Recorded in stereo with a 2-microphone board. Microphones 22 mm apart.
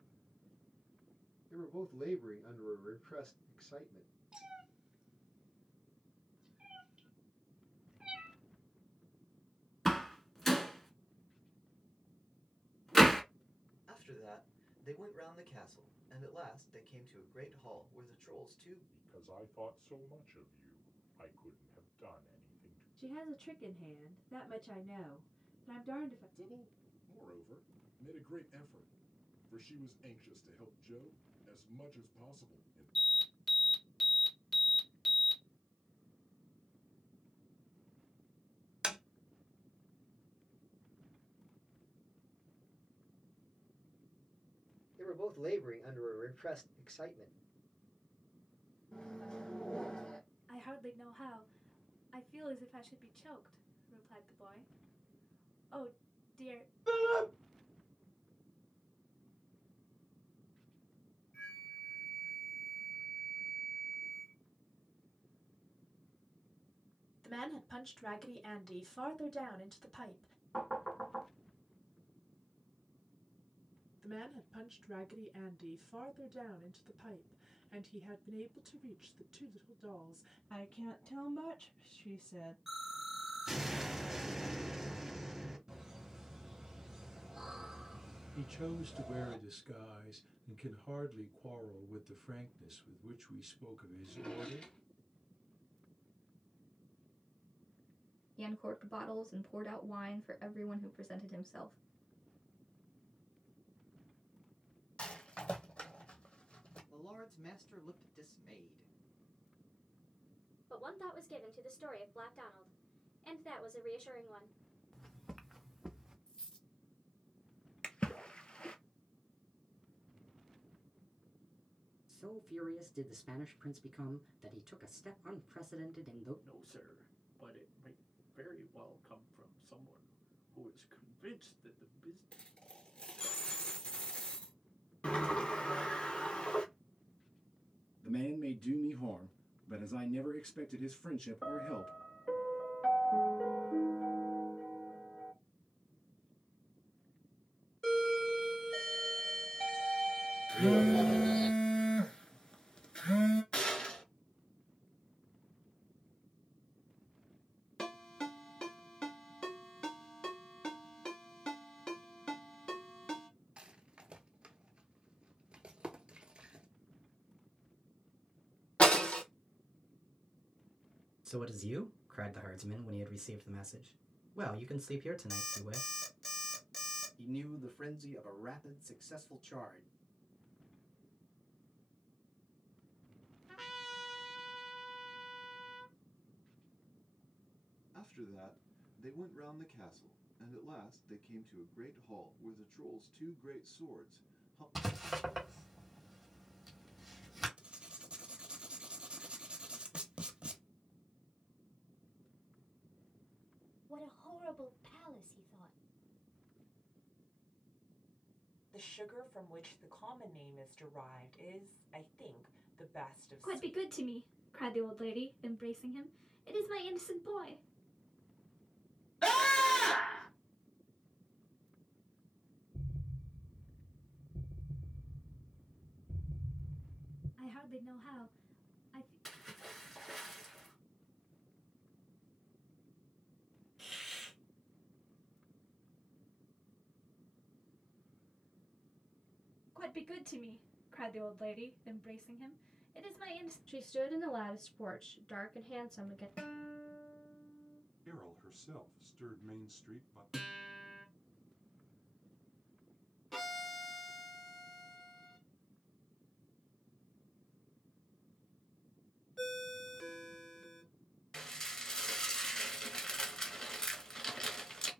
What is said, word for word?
They were both laboring under a repressed excitement. After that, they went round the castle, and at last they came to a great hall where the trolls too... Because I thought so much of you, I couldn't have done anything to... She has a trick in hand, that much I know, but I'm darned if I... Sybil, moreover, made a great effort, for she was anxious to help Jo as much as possible. In They were both laboring under a repressed excitement. I hardly know how. I feel as if I should be choked, replied the boy. Oh, dear. The man had punched Raggedy Andy farther down into the pipe. The man had punched Raggedy Andy farther down into the pipe, and he had been able to reach the two little dolls. I can't tell much, she said. He chose to wear a disguise and can hardly quarrel with the frankness with which we spoke of his order. He uncorked bottles and poured out wine for everyone who presented himself. The Lord's master looked dismayed. But one thought was given to the story of Black Donald, and that was a reassuring one. So furious did the Spanish prince become that he took a step unprecedented in the... No, sir, but it might very well come from someone who is convinced that the business... The man may do me harm, but as I never expected his friendship or help... So it is you? Cried the herdsman when he had received the message. Well, you can sleep here tonight if you wish. He knew the frenzy of a rapid, successful charge. After that, they went round the castle, and at last they came to a great hall where the trolls' two great swords hung. What a horrible palace, he thought. The sugar from which the common name is derived is, I think, the best of... Quite be good to me, cried the old lady, embracing him. It is my innocent boy. Ah! I hardly know how. I... F Quite be good to me, cried the old lady, embracing him. It is my innocent... She stood in the latticed porch, dark and handsome again. Carol herself stirred Main Street, but...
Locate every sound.
1.5 s a man speaking: 30° left (ahead or behind), 1.5 m
4.3 s a cat meowing: 50° right (ahead or behind), 0.8 m
9.8 s a door slam: 10° left (ahead or behind), 0.9 m
13.9 s a man speaking: 45° left (ahead or behind), 2.5 m
18.9 s a man speaking: 45° left (ahead or behind), 2.5 m
23.0 s a woman speaking: 25° left (ahead or behind), 1.4 m
26.4 s a man speaking: 15° left (ahead or behind), 1.6 m
33.0 s an alarm: centre (ahead or behind), 2 m
38.8 s tapping: 45° right (ahead or behind), 0.8 m
45.0 s a man speaking: 50° left (ahead or behind), 2 m
48.9 s a microwave: 50° left (ahead or behind), 1.5 m
50.5 s a woman speaking: 15° left (ahead or behind), 1.6 m
56.9 s a shout: 5° right (ahead or behind), 2.0 m
61.3 s a flute: 55° left (ahead or behind), 1.8 m
67.2 s a woman speaking: 15° left (ahead or behind), 2.0 m
70.5 s knocking: 30° left (ahead or behind), 1.0 m
74.0 s a woman speaking: 20° right (ahead or behind), 1.5 m
80.5 s a woman speaking: 50° left (ahead or behind), 2.5 m
82.7 s an explosion: 15° right (ahead or behind), 1.7 m
85.7 s laughter: 30° right (ahead or behind), 1.2 m
88.3 s a man speaking: 20° right (ahead or behind), 1.4 m
94.0 s a drawer: 45° left (ahead or behind), 1.4 m
98.4 s a woman speaking: 40° left (ahead or behind), 1.4 m
105.0 s a rattle: 70° left (ahead or behind), 1.0 m
106.9 s a man speaking: 30° left (ahead or behind), 1.7 m
110.7 s a woman speaking: 45° left (ahead or behind), 2 m
114.9 s footsteps: 30° left (ahead or behind), 0.8 m; by 116.2 s 30° right (ahead or behind), 0.8 m
116.3 s a dropped coin: 30° left (ahead or behind), 1.3 m
117.8 s a splash: 55° left (ahead or behind), 0.6 m
122.1 s a man speaking: 25° right (ahead or behind), 1.7 m
126.4 s a man speaking: 15° left (ahead or behind), 1.4 m
132.3 s a dropped coin: 55° left (ahead or behind), 0.8 m
135.0 s a sliding door: 70° left (ahead or behind), 1.0 m
138.0 s a man speaking: 40° left (ahead or behind), 2 m
141.4 s a piano: 10° left (ahead or behind), 0.8 m
147.8 s a doorbell: 25° left (ahead or behind), 1.6 m
150.5 s a phone buzzing: 35° left (ahead or behind), 0.8 m
153.5 s a gunshot: 45° left (ahead or behind), 2 m
157.8 s a ringtone: 35° left (ahead or behind), 1.4 m
163.6 s a rattle: 60° right (ahead or behind), 0.6 m
168.8 s breaking glass: 80° left, 1.1 m
171.2 s a man speaking: 35° right (ahead or behind), 1.3 m
175.3 s an alarm clock: 10° left (ahead or behind), 1.3 m
177.2 s a man speaking: 25° left (ahead or behind), 1.4 m
183.5 s a trumpet: 10° right (ahead or behind), 0.5 m
187.9 s a man speaking: 50° left (ahead or behind), 2.5 m
194.8 s writing: 5° right (ahead or behind), 1.2 m
197.6 s writing: 65° right (ahead or behind), 0.7 m
203.9 s a woman speaking: 60° left (ahead or behind), 2 m
208.7 s a woman speaking: 50° left (ahead or behind), 2 m
213.4 s a woman speaking: 20° left (ahead or behind), 1.2 m
219.2 s a scream: 40° left (ahead or behind), 1.5 m
222.7 s an explosion: 35° left (ahead or behind), 2 m
227.4 s a woman speaking: 35° left (ahead or behind), 1.7 m
229.2 s a splash: 5° left (ahead or behind), 1.6 m
233.8 s a hiss: 10° right (ahead or behind), 1.5 m
239.8 s a woman speaking: 35° left (ahead or behind), 2 m
243.7 s a woman speaking: 30° left (ahead or behind), 1.6 m
246.4 s a guitar: 80° left, 1.3 m
248.1 s a man speaking: centre (ahead or behind), 1.3 m
250.3 s a guitar: 20° right (ahead or behind), 1.4 m
253.3 s a violin: 5° left (ahead or behind), 0.7 m
259.4 s a ringtone: 15° left (ahead or behind), 0.6 m
261.3 s dishes clattering: 30° left (ahead or behind), 0.9 m